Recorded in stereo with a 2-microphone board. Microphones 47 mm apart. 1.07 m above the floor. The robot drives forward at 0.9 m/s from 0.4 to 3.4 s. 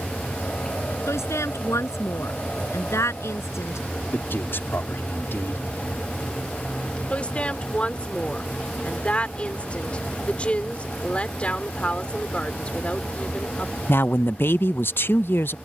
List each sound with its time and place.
1.1 s a woman speaking: 85° left
4.1 s a man speaking: 55° left (ahead or behind)
7.1 s a woman speaking: 25° left (ahead or behind)
13.9 s a man speaking: 55° left (ahead or behind)